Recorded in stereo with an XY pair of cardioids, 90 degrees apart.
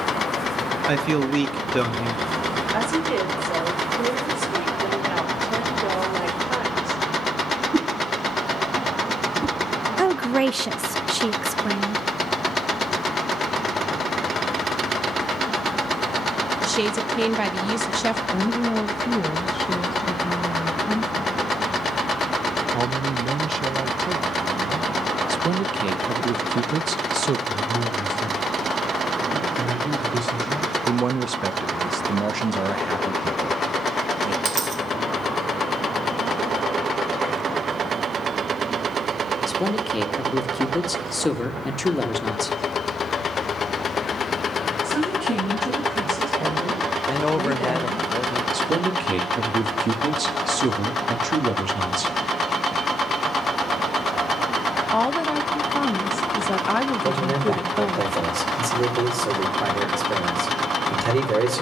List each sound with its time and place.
0.9 s a man speaking: 50° right, 1.4 m; by 2.2 s 15° left, 1.5 m
2.7 s a woman speaking: 60° right, 4.5 m
7.7 s a whoosh: 25° right, 1.3 m
10.0 s a woman speaking: 30° right, 0.6 m
16.6 s a woman speaking: 20° right, 1.5 m
18.3 s a woman speaking: 5° left, 1.9 m
22.7 s a man speaking: 55° right, 0.7 m
25.3 s a man speaking: 60° right, 0.9 m
27.5 s a man speaking: 55° right, 4 m
30.9 s a man speaking: 45° right, 0.6 m
34.5 s a dropped coin: 70° right, 2.5 m
39.5 s a man speaking: 20° left, 2 m
44.8 s a woman speaking: 65° right, 6 m
47.1 s a man speaking: 25° left, 0.8 m
48.5 s a man speaking: 50° right, 3 m
54.9 s a woman speaking: 20° left, 1.3 m
57.0 s a man speaking: 40° right, 4.5 m